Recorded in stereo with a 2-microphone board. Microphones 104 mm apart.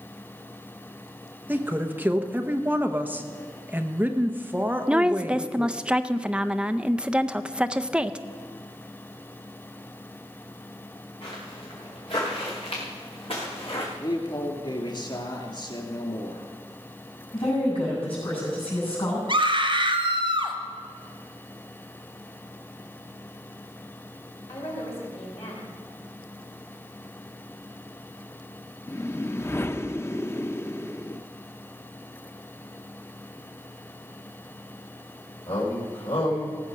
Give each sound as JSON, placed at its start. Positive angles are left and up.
{"t": 1.5, "sound": "a woman speaking", "side_deg": -20, "distance_m": 1.0}
{"t": 4.9, "sound": "a woman speaking", "side_deg": -10, "distance_m": 0.5}
{"t": 11.2, "sound": "footsteps", "side_deg": 55, "distance_m": 5.5}
{"t": 14.0, "sound": "a man speaking", "side_deg": 50, "distance_m": 2.5}
{"t": 17.3, "sound": "a woman speaking", "side_deg": 65, "distance_m": 7.5}
{"t": 19.3, "sound": "a scream", "side_deg": -55, "distance_m": 1.3}
{"t": 24.5, "sound": "a woman speaking", "side_deg": 75, "distance_m": 5.0}
{"t": 28.9, "sound": "a whoosh", "side_deg": 25, "distance_m": 0.5}
{"t": 35.5, "sound": "a man speaking", "side_deg": 75, "distance_m": 3.5}